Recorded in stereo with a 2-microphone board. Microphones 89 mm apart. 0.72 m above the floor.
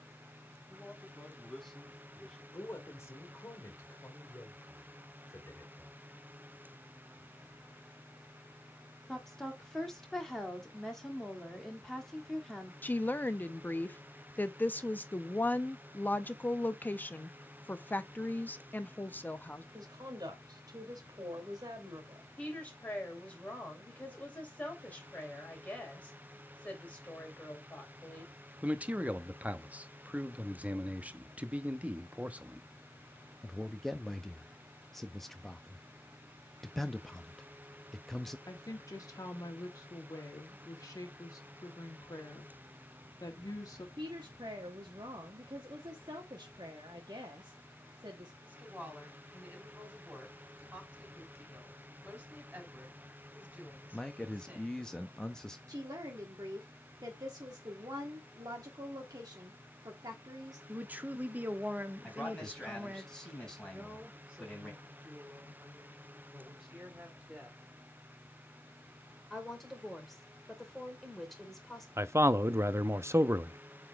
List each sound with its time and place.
0.7 s a man speaking: 5° left (ahead or behind), 4 m
2.5 s a man speaking: 30° left (ahead or behind), 2 m
9.1 s a woman speaking: 5° left (ahead or behind), 1.9 m
12.8 s a woman speaking: 20° left (ahead or behind), 0.7 m
19.7 s a woman speaking: 45° right (ahead or behind), 2.5 m
22.4 s a woman speaking: 15° left (ahead or behind), 3.5 m
28.6 s a man speaking: 15° right (ahead or behind), 0.8 m
33.4 s a man speaking: centre (ahead or behind), 0.5 m
38.5 s a woman speaking: 40° left (ahead or behind), 1.8 m
44.0 s a woman speaking: 50° right (ahead or behind), 1.3 m
48.4 s a woman speaking: 15° right (ahead or behind), 4.5 m
53.9 s a man speaking: 5° left (ahead or behind), 0.7 m
55.7 s a woman speaking: 45° right (ahead or behind), 1.6 m
60.7 s a man speaking: 20° right (ahead or behind), 1.0 m
62.0 s a man speaking: 5° left (ahead or behind), 3.5 m
63.7 s a woman speaking: 15° right (ahead or behind), 2.0 m
69.3 s a woman speaking: centre (ahead or behind), 2.5 m
72.0 s a man speaking: 30° right (ahead or behind), 0.5 m